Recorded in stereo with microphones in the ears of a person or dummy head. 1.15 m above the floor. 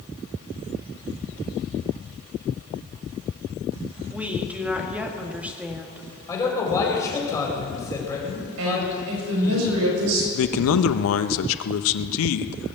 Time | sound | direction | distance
4.1 | a woman speaking | centre (ahead or behind) | 2 m
6.3 | a man speaking | 25° left (ahead or behind) | 5 m
8.6 | a woman speaking | 80° right | 6.5 m
10.3 | a man speaking | 85° left | 0.7 m